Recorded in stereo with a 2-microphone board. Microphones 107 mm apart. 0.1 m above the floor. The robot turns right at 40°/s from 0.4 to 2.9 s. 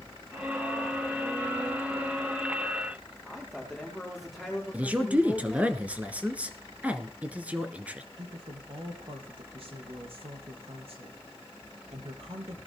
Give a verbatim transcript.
I thought that Emperor was the title of a It is your duty to learn his lessons, and it is your interest. People from all parts of the Crusader World saw her counsel, and her conduct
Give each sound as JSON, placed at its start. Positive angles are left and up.
{"t": 3.2, "sound": "a man speaking", "side_deg": 0, "distance_m": 6.0}
{"t": 4.7, "sound": "a man speaking", "side_deg": -15, "distance_m": 1.1}
{"t": 8.1, "sound": "a woman speaking", "side_deg": -60, "distance_m": 3.0}